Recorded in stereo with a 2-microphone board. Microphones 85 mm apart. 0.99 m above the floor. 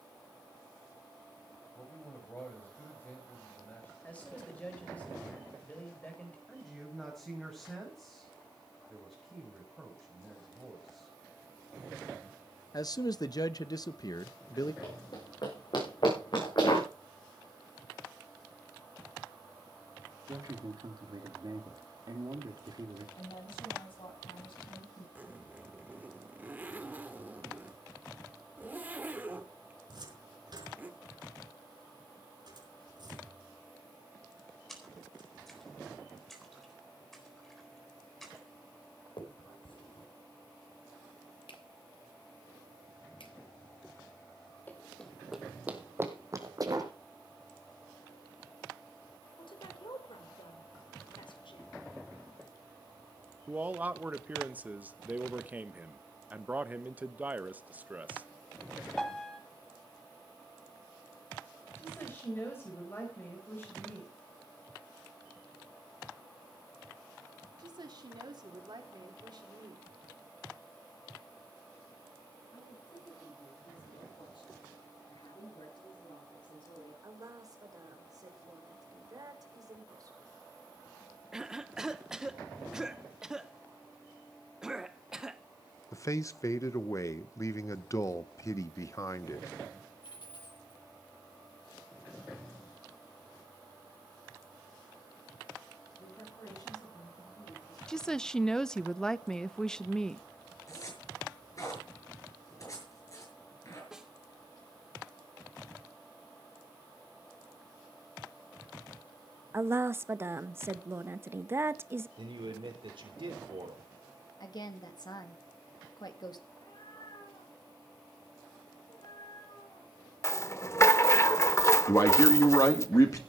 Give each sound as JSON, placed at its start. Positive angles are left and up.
{"t": 1.8, "sound": "a man speaking", "side_deg": 20, "distance_m": 6.5}
{"t": 4.0, "sound": "a man speaking", "side_deg": 15, "distance_m": 5.0}
{"t": 6.5, "sound": "a man speaking", "side_deg": 0, "distance_m": 5.5}
{"t": 12.7, "sound": "a man speaking", "side_deg": 50, "distance_m": 0.7}
{"t": 14.8, "sound": "running footsteps", "side_deg": 60, "distance_m": 7.5}
{"t": 20.3, "sound": "a man speaking", "side_deg": -55, "distance_m": 2.5}
{"t": 23.2, "sound": "a woman speaking", "side_deg": 85, "distance_m": 8.0}
{"t": 25.1, "sound": "a zipper", "side_deg": -20, "distance_m": 1.5}
{"t": 29.9, "sound": "a cupboard door", "side_deg": -60, "distance_m": 5.5}
{"t": 34.7, "sound": "a splash", "side_deg": 0, "distance_m": 4.0}
{"t": 39.2, "sound": "a finger snap", "side_deg": 90, "distance_m": 3.0}
{"t": 44.7, "sound": "running footsteps", "side_deg": 20, "distance_m": 2.0}
{"t": 49.4, "sound": "a woman speaking", "side_deg": 75, "distance_m": 3.5}
{"t": 53.5, "sound": "a man speaking", "side_deg": -20, "distance_m": 0.8}
{"t": 59.0, "sound": "a piano", "side_deg": 5, "distance_m": 1.9}
{"t": 61.8, "sound": "a woman speaking", "side_deg": 25, "distance_m": 4.5}
{"t": 67.6, "sound": "a woman speaking", "side_deg": -60, "distance_m": 3.5}
{"t": 72.5, "sound": "a woman speaking", "side_deg": 60, "distance_m": 10.0}
{"t": 77.0, "sound": "a woman speaking", "side_deg": -50, "distance_m": 3.5}
{"t": 81.3, "sound": "a cough", "side_deg": -10, "distance_m": 0.6}
{"t": 85.9, "sound": "a man speaking", "side_deg": 40, "distance_m": 0.7}
{"t": 90.0, "sound": "a dropped coin", "side_deg": 70, "distance_m": 8.5}
{"t": 96.0, "sound": "a woman speaking", "side_deg": 45, "distance_m": 7.5}
{"t": 97.9, "sound": "a woman speaking", "side_deg": 10, "distance_m": 0.7}
{"t": 100.7, "sound": "a zipper", "side_deg": 40, "distance_m": 6.5}
{"t": 103.9, "sound": "a snare drum", "side_deg": -5, "distance_m": 2.5}
{"t": 109.5, "sound": "a woman speaking", "side_deg": -30, "distance_m": 0.7}
{"t": 112.2, "sound": "a man speaking", "side_deg": -80, "distance_m": 3.5}
{"t": 114.4, "sound": "a woman speaking", "side_deg": 55, "distance_m": 1.9}
{"t": 116.5, "sound": "a cat meowing", "side_deg": 70, "distance_m": 9.0}
{"t": 120.2, "sound": "a rattle", "side_deg": 35, "distance_m": 0.7}
{"t": 121.9, "sound": "a man speaking", "side_deg": 40, "distance_m": 1.8}